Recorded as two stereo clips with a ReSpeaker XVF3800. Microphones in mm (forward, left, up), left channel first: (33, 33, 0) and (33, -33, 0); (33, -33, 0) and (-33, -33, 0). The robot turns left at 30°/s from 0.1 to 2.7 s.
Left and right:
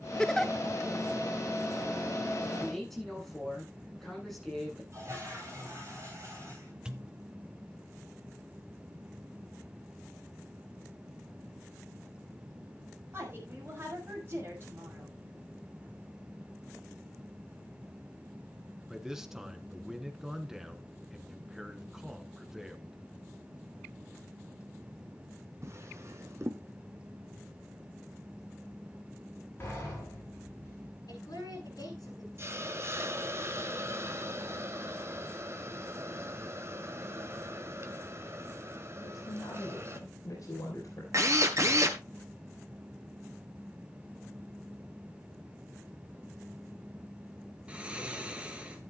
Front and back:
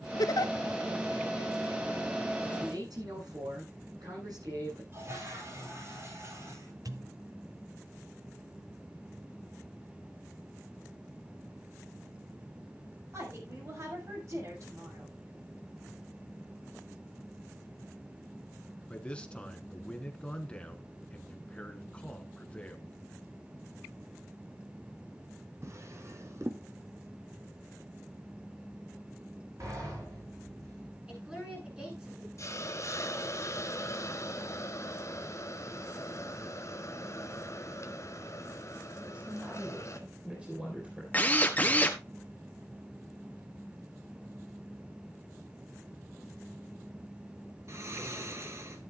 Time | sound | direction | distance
0.2 | a giggle | 10° left | 0.5 m
2.6 | a man speaking | straight behind | 9 m
4.9 | a toilet flushing | 135° right | 9 m
6.8 | a pop | 165° right | 0.8 m
13.1 | a woman speaking | 140° right | 6 m
18.9 | a man speaking | 25° right | 1.1 m
25.6 | a drawer | 135° right | 1.3 m
29.6 | a sliding door | 145° left | 8 m
31.1 | a woman speaking | 110° left | 8 m
32.4 | a hiss | 40° right | 1.0 m
39.0 | a woman speaking | 110° left | 4 m
41.1 | a drill | 60° right | 1.4 m
47.7 | snoring | 155° right | 1.8 m